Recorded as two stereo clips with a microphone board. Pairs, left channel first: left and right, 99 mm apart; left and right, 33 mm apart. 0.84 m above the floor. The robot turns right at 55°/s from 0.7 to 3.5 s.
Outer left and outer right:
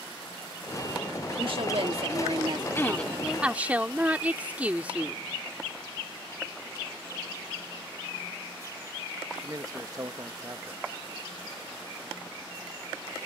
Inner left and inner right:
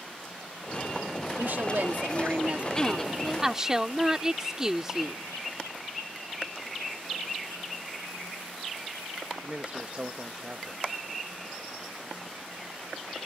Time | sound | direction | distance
1.4 | a woman speaking | 115° right | ?
2.8 | a woman speaking | 155° left | ?
9.4 | a man speaking | 35° right (ahead or behind) | ?